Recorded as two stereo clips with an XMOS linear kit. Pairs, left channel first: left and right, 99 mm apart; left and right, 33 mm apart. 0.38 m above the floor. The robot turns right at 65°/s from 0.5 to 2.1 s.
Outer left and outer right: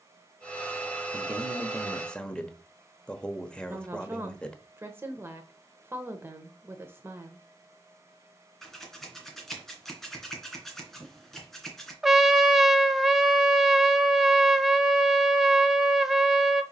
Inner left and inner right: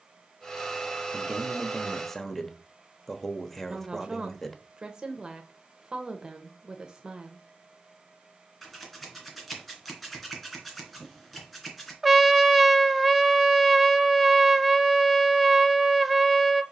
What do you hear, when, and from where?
1.1 s a man speaking: 50° right, 1.0 m; by 4.6 s 15° left, 1.0 m
3.7 s a woman speaking: 25° right (ahead or behind), 0.9 m
8.6 s scissors: 5° left (ahead or behind), 2 m
12.0 s a trumpet: 5° right (ahead or behind), 0.7 m